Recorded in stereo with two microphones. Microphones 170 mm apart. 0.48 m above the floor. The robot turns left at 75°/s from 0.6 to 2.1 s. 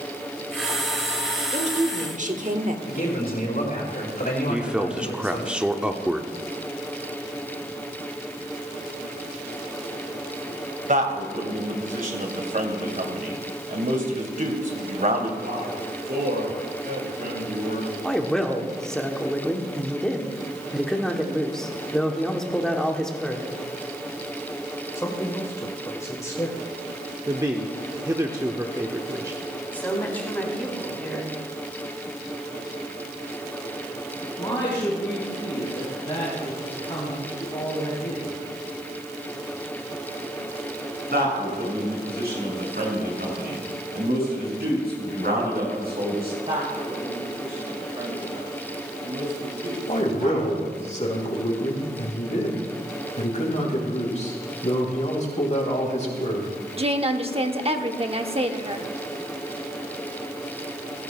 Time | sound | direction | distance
1.5 | a woman speaking | 50° right | 1.0 m
2.9 | a man speaking | 55° left (ahead or behind) | 5 m
4.5 | a man speaking | 5° right (ahead or behind) | 0.8 m
10.9 | a man speaking | 50° right (ahead or behind) | 2.0 m
15.4 | a man speaking | 65° right (ahead or behind) | 5.5 m
18.0 | a man speaking | 5° left (ahead or behind) | 1.2 m
24.9 | a man speaking | 15° left (ahead or behind) | 1.8 m
27.3 | a man speaking | 20° right (ahead or behind) | 0.9 m
29.7 | a woman speaking | 10° left (ahead or behind) | 4 m
34.4 | a man speaking | 25° left (ahead or behind) | 3 m
41.1 | a man speaking | 70° right (ahead or behind) | 7 m
46.5 | a man speaking | 35° right (ahead or behind) | 2.5 m
49.9 | a man speaking | 45° left (ahead or behind) | 3 m
56.8 | a woman speaking | 35° right (ahead or behind) | 0.8 m